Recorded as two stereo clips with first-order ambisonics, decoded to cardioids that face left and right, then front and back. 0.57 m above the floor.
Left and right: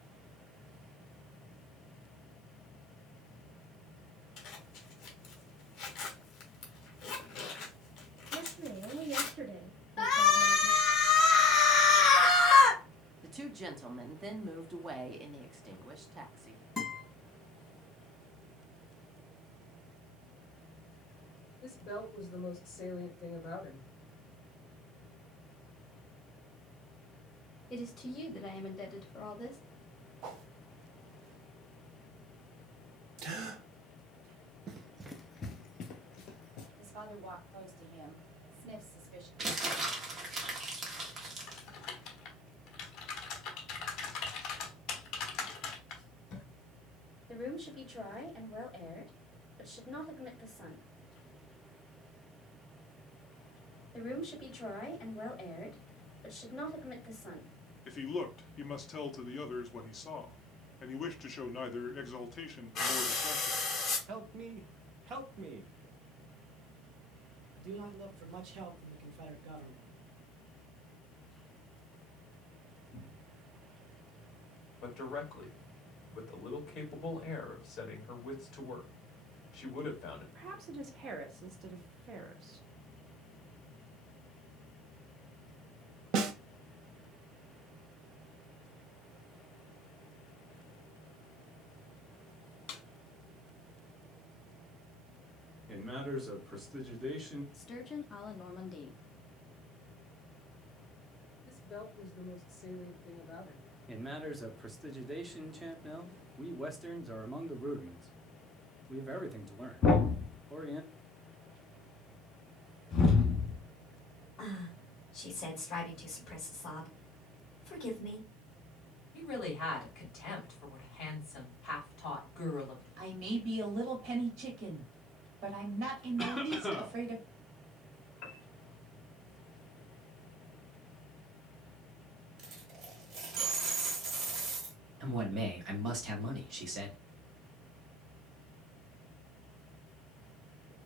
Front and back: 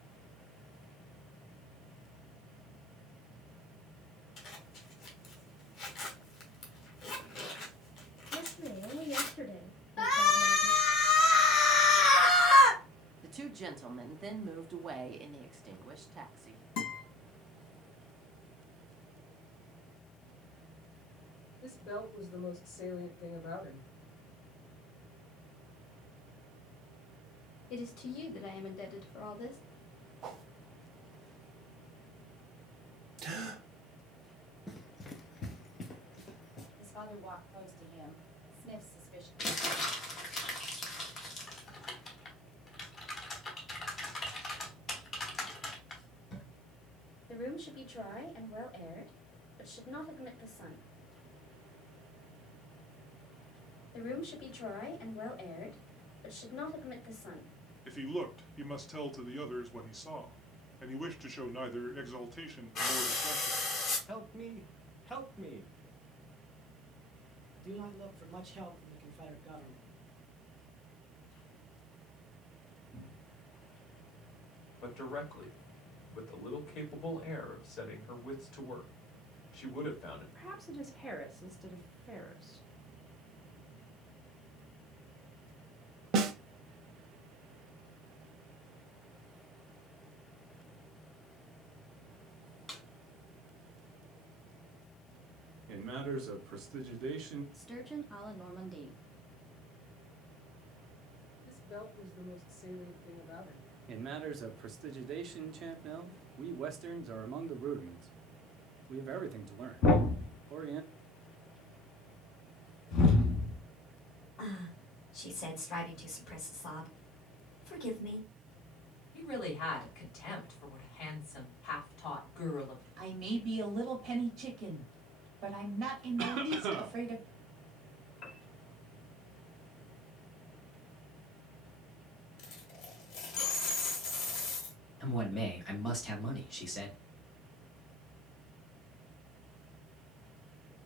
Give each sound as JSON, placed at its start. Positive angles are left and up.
{"t": 4.4, "sound": "a zipper", "azimuth_deg": 45, "distance_m": 1.3}
{"t": 8.3, "sound": "a woman speaking", "azimuth_deg": -60, "distance_m": 1.2}
{"t": 10.0, "sound": "a shout", "azimuth_deg": 40, "distance_m": 2.0}
{"t": 13.2, "sound": "a woman speaking", "azimuth_deg": -135, "distance_m": 0.7}
{"t": 16.8, "sound": "a guitar", "azimuth_deg": 5, "distance_m": 2.0}
{"t": 21.6, "sound": "a woman speaking", "azimuth_deg": 35, "distance_m": 2.5}
{"t": 27.7, "sound": "a woman speaking", "azimuth_deg": 10, "distance_m": 1.5}
{"t": 30.2, "sound": "a whoosh", "azimuth_deg": -120, "distance_m": 0.6}
{"t": 33.2, "sound": "a gasp", "azimuth_deg": -120, "distance_m": 1.6}
{"t": 34.7, "sound": "running footsteps", "azimuth_deg": -80, "distance_m": 0.6}
{"t": 36.8, "sound": "a woman speaking", "azimuth_deg": -65, "distance_m": 1.7}
{"t": 39.4, "sound": "crumpling", "azimuth_deg": -40, "distance_m": 1.1}
{"t": 41.5, "sound": "typing on a keyboard", "azimuth_deg": 60, "distance_m": 0.9}
{"t": 47.3, "sound": "a woman speaking", "azimuth_deg": -30, "distance_m": 1.7}
{"t": 53.9, "sound": "a woman speaking", "azimuth_deg": 15, "distance_m": 2.5}
{"t": 57.9, "sound": "a man speaking", "azimuth_deg": 80, "distance_m": 0.6}
{"t": 62.8, "sound": "breathing", "azimuth_deg": 35, "distance_m": 1.6}
{"t": 64.1, "sound": "a man speaking", "azimuth_deg": -75, "distance_m": 0.9}
{"t": 67.5, "sound": "a man speaking", "azimuth_deg": -110, "distance_m": 1.4}
{"t": 72.9, "sound": "a cupboard door", "azimuth_deg": 105, "distance_m": 1.2}
{"t": 74.8, "sound": "a man speaking", "azimuth_deg": 35, "distance_m": 2.5}
{"t": 80.3, "sound": "a woman speaking", "azimuth_deg": -80, "distance_m": 0.8}
{"t": 86.1, "sound": "a snare drum", "azimuth_deg": -125, "distance_m": 0.6}
{"t": 92.7, "sound": "a snare drum", "azimuth_deg": 70, "distance_m": 1.2}
{"t": 95.7, "sound": "a man speaking", "azimuth_deg": -170, "distance_m": 1.5}
{"t": 97.5, "sound": "a woman speaking", "azimuth_deg": 90, "distance_m": 0.6}
{"t": 101.5, "sound": "a woman speaking", "azimuth_deg": 25, "distance_m": 1.6}
{"t": 103.9, "sound": "a man speaking", "azimuth_deg": -165, "distance_m": 0.7}
{"t": 109.8, "sound": "a thud", "azimuth_deg": 30, "distance_m": 0.7}
{"t": 114.4, "sound": "a woman speaking", "azimuth_deg": 40, "distance_m": 2.0}
{"t": 119.1, "sound": "a woman speaking", "azimuth_deg": 40, "distance_m": 2.5}
{"t": 123.0, "sound": "a man speaking", "azimuth_deg": -115, "distance_m": 1.9}
{"t": 126.2, "sound": "a cough", "azimuth_deg": 175, "distance_m": 1.2}
{"t": 128.2, "sound": "a piano", "azimuth_deg": 50, "distance_m": 0.7}
{"t": 132.4, "sound": "a dropped coin", "azimuth_deg": -35, "distance_m": 1.0}
{"t": 135.0, "sound": "a man speaking", "azimuth_deg": -65, "distance_m": 1.2}